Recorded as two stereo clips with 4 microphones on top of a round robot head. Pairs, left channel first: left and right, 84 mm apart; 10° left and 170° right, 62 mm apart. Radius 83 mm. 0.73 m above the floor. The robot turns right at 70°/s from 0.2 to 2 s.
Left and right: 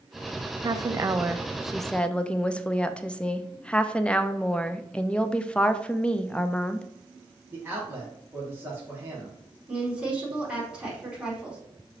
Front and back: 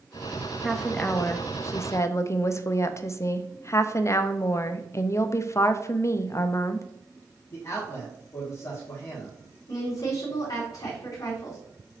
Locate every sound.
0.6 s a woman speaking: 80° right, 0.5 m; by 6.9 s 15° left, 0.5 m
7.5 s a man speaking: 30° right, 1.4 m
9.7 s a woman speaking: 10° right, 2.5 m